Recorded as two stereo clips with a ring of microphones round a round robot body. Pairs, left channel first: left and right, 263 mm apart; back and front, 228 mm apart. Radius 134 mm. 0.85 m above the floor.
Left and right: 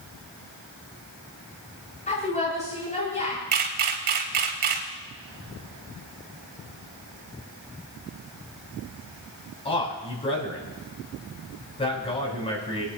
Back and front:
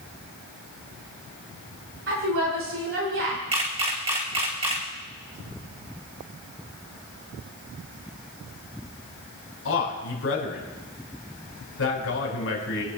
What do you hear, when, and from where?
2.1 s a woman speaking: 25° left, 6.5 m
3.5 s a camera shutter: 70° right, 2.5 m
9.7 s a man speaking: 160° left, 4.5 m